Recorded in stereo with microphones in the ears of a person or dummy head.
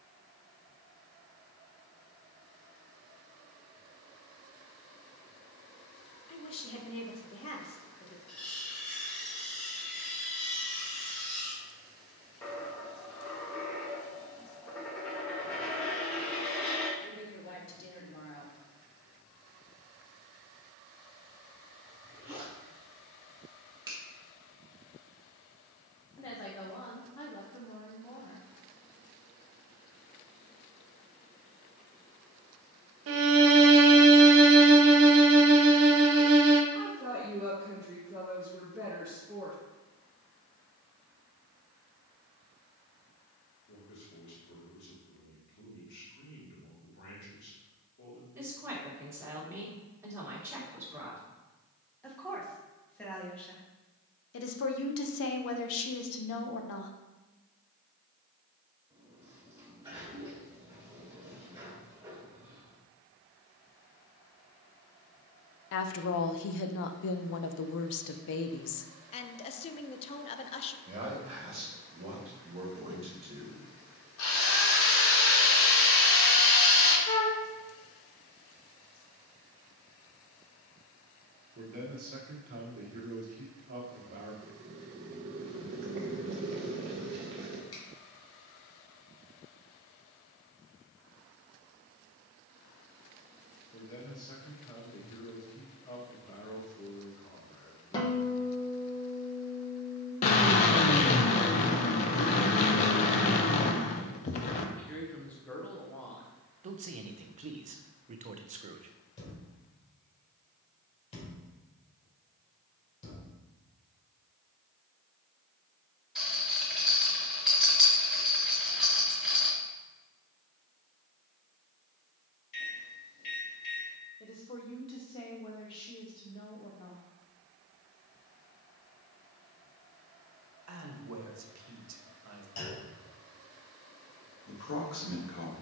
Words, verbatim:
I wish she had been able to dance, but it... Bring your wife to dinner tomorrow. And as I go on, I love her more and more. I thought you upcountry fellows were better sport. Well, Miss Phillipsburg, listen to the wind. Toad screamed among the branches. Well, it... This quite reconciled me, until my check was brought. Of course, said Alyosha. It is for you to say whether she is to know or not. After all, he had not been one of the worst of babies. And assuming the tone of an usher... May I ask what you are going to do? For then a second time the heroes leaped up and barreled. For then a second time the heroes leaped up and barreled for their comrade. Peering from his girdle a wand. Don't say anything, please, retorted Scrooge. It is for you to say whether she is to know or not. And where's Pete? I... The proximate cause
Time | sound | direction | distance
6.3 | a woman speaking | 35° left (ahead or behind) | 1.1 m
8.3 | cutlery clinking | 5° left (ahead or behind) | 0.7 m
12.4 | a dropped coin | 5° left (ahead or behind) | 0.8 m
17.0 | a woman speaking | 60° left (ahead or behind) | 3 m
21.9 | a zipper | 10° right (ahead or behind) | 3 m
23.9 | a finger snap | 20° right (ahead or behind) | 1.4 m
26.2 | a woman speaking | 20° left (ahead or behind) | 1.1 m
33.1 | a violin | 65° right (ahead or behind) | 0.7 m
36.7 | a woman speaking | 20° right (ahead or behind) | 3 m
43.7 | a man speaking | 60° left (ahead or behind) | 2.5 m
48.3 | a woman speaking | 15° right (ahead or behind) | 2.5 m
52.0 | a woman speaking | 5° left (ahead or behind) | 1.7 m
54.3 | a woman speaking | 65° left (ahead or behind) | 0.9 m
58.9 | a sliding door | 20° right (ahead or behind) | 2.5 m
65.7 | a woman speaking | 60° left (ahead or behind) | 0.6 m
69.1 | a woman speaking | 35° left (ahead or behind) | 0.6 m
70.9 | a man speaking | 30° right (ahead or behind) | 2 m
74.2 | a drill | 75° left (ahead or behind) | 2.5 m
77.1 | a flute | 60° left (ahead or behind) | 2.5 m
81.5 | a man speaking | 40° right (ahead or behind) | 1.4 m
84.4 | boiling | 25° right (ahead or behind) | 0.6 m
87.7 | a finger snap | 25° left (ahead or behind) | 2 m
93.7 | a man speaking | 25° left (ahead or behind) | 1.3 m
97.9 | a guitar | 25° left (ahead or behind) | 1.3 m
100.2 | a drill | 40° left (ahead or behind) | 0.8 m
104.8 | a man speaking | 10° left (ahead or behind) | 1.0 m
106.6 | a man speaking | 35° right (ahead or behind) | 0.6 m
109.2 | a thud | 35° left (ahead or behind) | 2.5 m
116.2 | a rattle | centre (ahead or behind) | 3 m
122.5 | a microwave | 50° left (ahead or behind) | 3 m
124.2 | a woman speaking | 30° left (ahead or behind) | 1.5 m
130.7 | a man speaking | 75° right (ahead or behind) | 1.2 m
132.6 | a clunk | 75° left (ahead or behind) | 3 m
134.5 | a man speaking | 60° left (ahead or behind) | 1.6 m